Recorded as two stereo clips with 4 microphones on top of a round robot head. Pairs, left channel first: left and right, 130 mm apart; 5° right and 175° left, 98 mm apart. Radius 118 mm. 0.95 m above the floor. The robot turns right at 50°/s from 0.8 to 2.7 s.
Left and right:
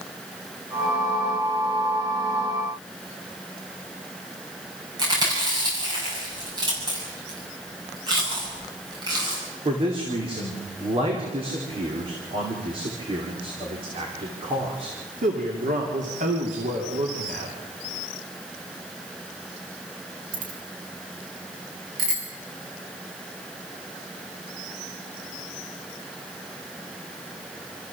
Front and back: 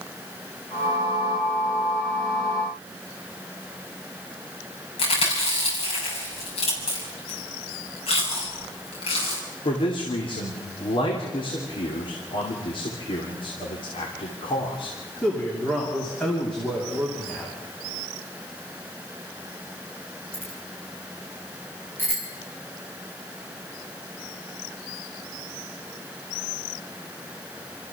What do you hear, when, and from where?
5.0 s chewing: 30° right, 6 m
9.7 s a man speaking: 40° right, 3 m
15.2 s a man speaking: 85° right, 3 m
20.3 s a dropped coin: 75° right, 3.5 m
22.0 s a bicycle bell: 75° right, 6 m